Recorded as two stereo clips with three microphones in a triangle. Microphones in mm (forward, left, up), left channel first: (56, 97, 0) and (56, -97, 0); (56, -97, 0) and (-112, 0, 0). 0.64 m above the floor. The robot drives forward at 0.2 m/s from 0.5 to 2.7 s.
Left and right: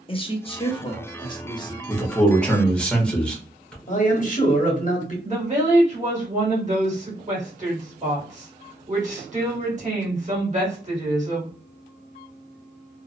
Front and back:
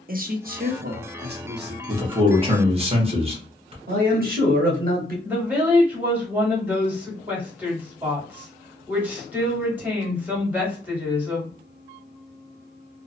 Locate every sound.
0.1 s a man speaking: 140° left, 0.7 m; by 1.8 s 155° left, 0.9 m
1.9 s a man speaking: 170° left, 0.9 m
3.9 s a man speaking: 125° left, 1.3 m
5.2 s a woman speaking: 130° right, 1.8 m